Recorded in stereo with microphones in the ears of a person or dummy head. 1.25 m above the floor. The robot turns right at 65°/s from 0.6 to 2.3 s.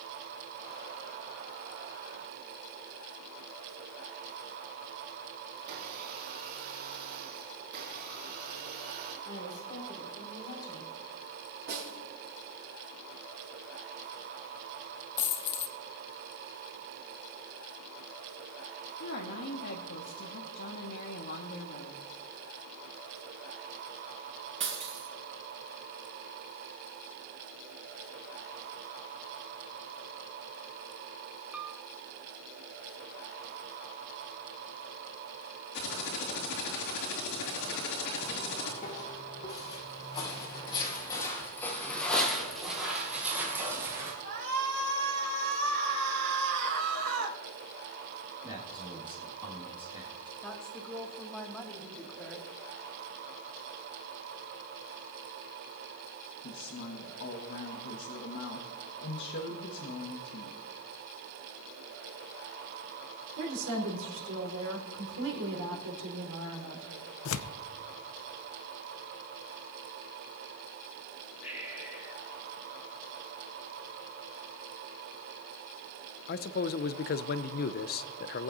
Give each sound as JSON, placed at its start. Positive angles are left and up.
{"t": 5.6, "sound": "a blender", "side_deg": -55, "distance_m": 2.5}
{"t": 9.2, "sound": "a woman speaking", "side_deg": 15, "distance_m": 5.0}
{"t": 11.7, "sound": "a snare drum", "side_deg": -55, "distance_m": 3.5}
{"t": 15.2, "sound": "a dropped coin", "side_deg": 40, "distance_m": 0.9}
{"t": 19.0, "sound": "a woman speaking", "side_deg": 65, "distance_m": 1.5}
{"t": 24.6, "sound": "breaking glass", "side_deg": -30, "distance_m": 4.0}
{"t": 31.5, "sound": "a piano", "side_deg": -10, "distance_m": 0.9}
{"t": 35.7, "sound": "typing on a keyboard", "side_deg": 65, "distance_m": 4.5}
{"t": 38.8, "sound": "footsteps", "side_deg": 40, "distance_m": 3.0}
{"t": 44.2, "sound": "a shout", "side_deg": -60, "distance_m": 4.0}
{"t": 48.4, "sound": "a man speaking", "side_deg": -20, "distance_m": 1.9}
{"t": 50.4, "sound": "a woman speaking", "side_deg": 5, "distance_m": 2.0}
{"t": 56.4, "sound": "a woman speaking", "side_deg": 60, "distance_m": 1.4}
{"t": 63.4, "sound": "a woman speaking", "side_deg": -75, "distance_m": 4.0}
{"t": 67.2, "sound": "tearing paper", "side_deg": 75, "distance_m": 0.6}
{"t": 71.4, "sound": "breathing", "side_deg": -5, "distance_m": 2.5}
{"t": 76.3, "sound": "a man speaking", "side_deg": 50, "distance_m": 0.5}